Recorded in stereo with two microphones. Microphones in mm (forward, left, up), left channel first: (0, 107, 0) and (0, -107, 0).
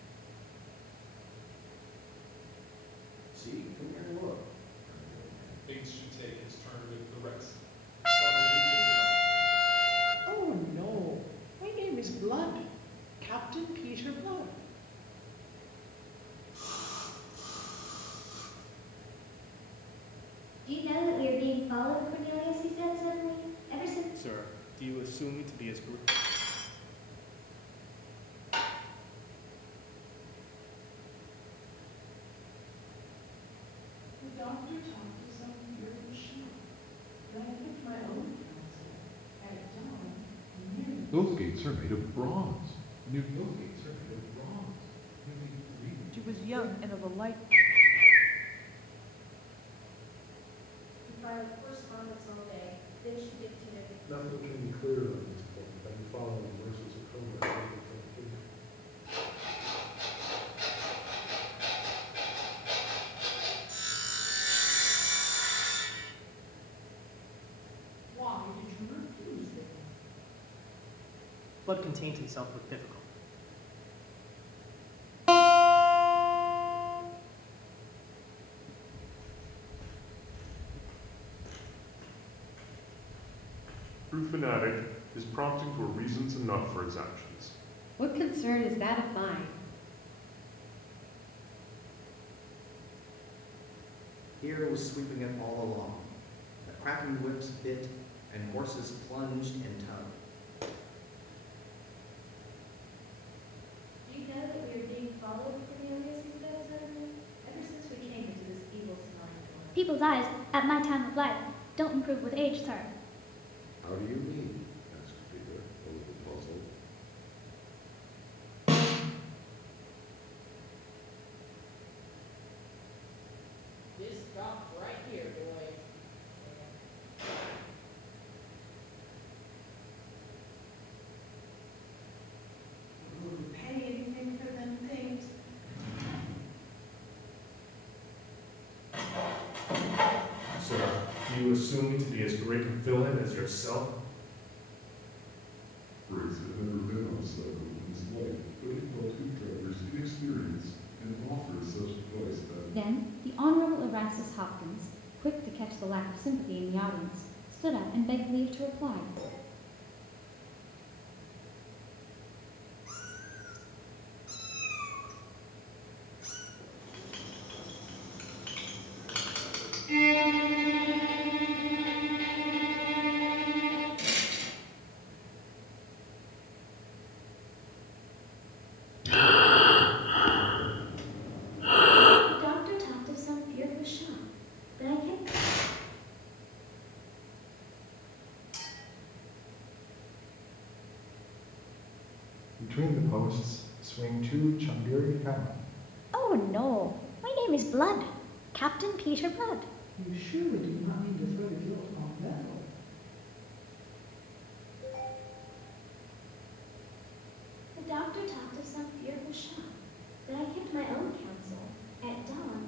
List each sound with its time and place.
3.3 s a man speaking: 30° right (ahead or behind), 2.5 m; by 5.6 s 75° right (ahead or behind), 3 m
5.7 s a man speaking: 30° left (ahead or behind), 3 m
8.0 s a trumpet: centre (ahead or behind), 0.6 m
10.3 s a woman speaking: 40° right (ahead or behind), 1.0 m
16.2 s a splash: 65° left (ahead or behind), 4 m
20.7 s a woman speaking: 75° left (ahead or behind), 4 m
24.1 s a man speaking: 35° left (ahead or behind), 0.7 m
26.1 s cutlery clinking: 60° right (ahead or behind), 0.7 m
28.5 s tapping: 40° right (ahead or behind), 2.5 m
34.2 s a woman speaking: 40° left (ahead or behind), 3 m
41.1 s a man speaking: 5° right (ahead or behind), 0.8 m
43.3 s a man speaking: 75° right (ahead or behind), 4.5 m
46.1 s a woman speaking: 5° right (ahead or behind), 0.6 m
47.5 s a bird: 10° left (ahead or behind), 0.8 m
51.1 s a woman speaking: 65° left (ahead or behind), 4.5 m
54.1 s a man speaking: 30° left (ahead or behind), 2.5 m
57.4 s a clap: 25° left (ahead or behind), 3 m
59.0 s an alarm clock: 85° right, 4 m
63.7 s sawing: 65° right (ahead or behind), 0.5 m
68.1 s a woman speaking: 70° left (ahead or behind), 4 m
71.7 s a man speaking: 15° right (ahead or behind), 0.8 m
75.3 s a guitar: 5° right (ahead or behind), 0.8 m
78.7 s footsteps: 5° right (ahead or behind), 1.5 m; by 84.0 s 75° left (ahead or behind), 2.5 m
84.1 s a man speaking: 15° right (ahead or behind), 1.2 m
88.0 s a woman speaking: 40° left (ahead or behind), 0.9 m
94.4 s a man speaking: 55° left (ahead or behind), 1.5 m
100.6 s a gunshot: 30° right (ahead or behind), 0.6 m
104.1 s a woman speaking: 80° right, 5 m
109.8 s a woman speaking: 5° right (ahead or behind), 1.0 m
113.8 s a man speaking: 50° left (ahead or behind), 1.3 m
118.7 s a snare drum: 30° right (ahead or behind), 0.9 m
124.0 s a woman speaking: 30° left (ahead or behind), 1.6 m
127.2 s a gunshot: 80° left, 4 m
133.0 s a woman speaking: 55° left (ahead or behind), 4.5 m
135.6 s a drawer: 15° right (ahead or behind), 1.4 m
138.9 s sawing: 10° left (ahead or behind), 2 m
140.6 s a man speaking: 30° right (ahead or behind), 2.5 m
146.1 s a man speaking: 65° left (ahead or behind), 4.5 m
152.7 s a woman speaking: 25° right (ahead or behind), 0.7 m
159.2 s a clink: 85° left, 2 m
162.9 s a cat meowing: 55° left (ahead or behind), 0.9 m
166.6 s writing: 10° left (ahead or behind), 1.8 m
169.9 s a violin: 45° right (ahead or behind), 1.5 m
174.0 s a rattle: 55° right (ahead or behind), 0.9 m
179.1 s breathing: 35° left (ahead or behind), 0.8 m
182.3 s a woman speaking: 50° right (ahead or behind), 2 m
185.2 s tearing paper: 45° left (ahead or behind), 1.7 m
188.5 s a clink: 40° left (ahead or behind), 3 m
192.6 s a man speaking: 5° right (ahead or behind), 1.7 m
196.1 s a woman speaking: 5° left (ahead or behind), 0.6 m
200.0 s a woman speaking: 60° right (ahead or behind), 4 m
204.8 s a ringtone: 70° left (ahead or behind), 1.4 m
207.8 s a woman speaking: 35° right (ahead or behind), 2.5 m